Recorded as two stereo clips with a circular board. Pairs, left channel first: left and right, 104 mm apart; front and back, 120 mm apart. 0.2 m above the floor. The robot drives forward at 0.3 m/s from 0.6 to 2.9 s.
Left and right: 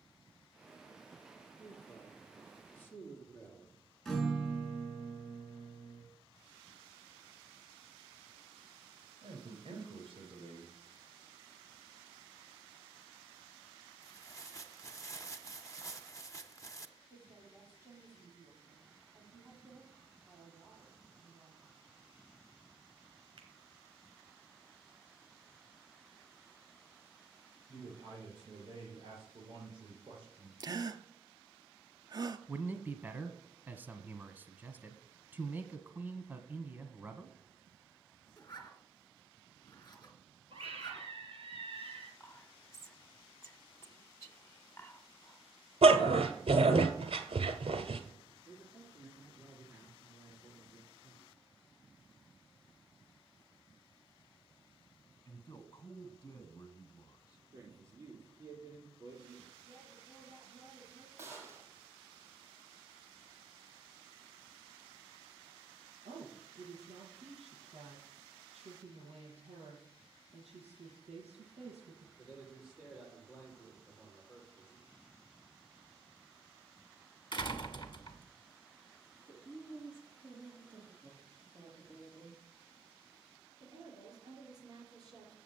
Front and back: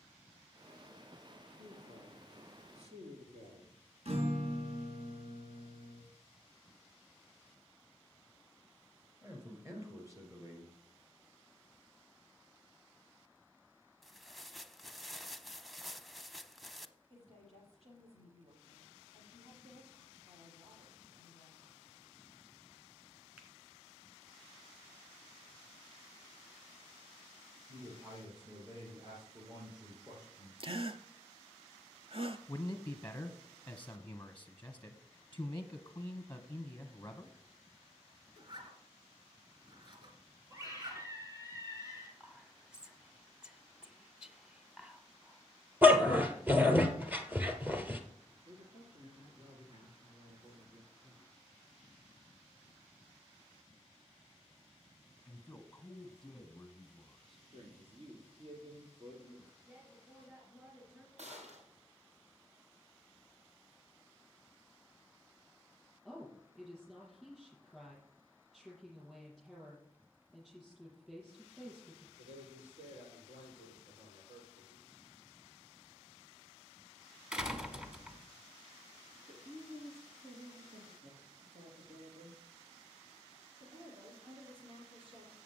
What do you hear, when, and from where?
1.5 s a man speaking: 155° left, 2.5 m; by 3.7 s 160° left, 2.5 m
4.0 s a guitar: 175° left, 2 m
9.2 s a man speaking: 115° right, 3 m
14.0 s tearing paper: 90° left, 0.6 m
17.1 s a woman speaking: 155° right, 7 m
23.4 s a finger snap: 105° right, 2 m
27.7 s a man speaking: 130° right, 4.5 m
30.6 s a gasp: 140° right, 0.6 m
32.5 s a man speaking: 50° right, 1.0 m
38.4 s a zipper: 135° left, 2.5 m
40.5 s a scream: 120° right, 4.5 m
42.2 s whispering: 105° left, 1.1 m
45.8 s a dog barking: 105° right, 1.2 m
48.5 s a man speaking: 160° right, 3.5 m
55.2 s a man speaking: 80° left, 1.9 m
57.5 s a man speaking: 150° right, 3.5 m
59.6 s a woman speaking: 110° right, 3.5 m
61.2 s a gunshot: 160° right, 2.5 m
66.0 s a woman speaking: 95° right, 5 m
72.2 s a man speaking: straight behind, 7 m
77.3 s a door slam: 100° left, 1.1 m
79.2 s a woman speaking: 175° right, 4 m
83.6 s a woman speaking: 140° right, 4 m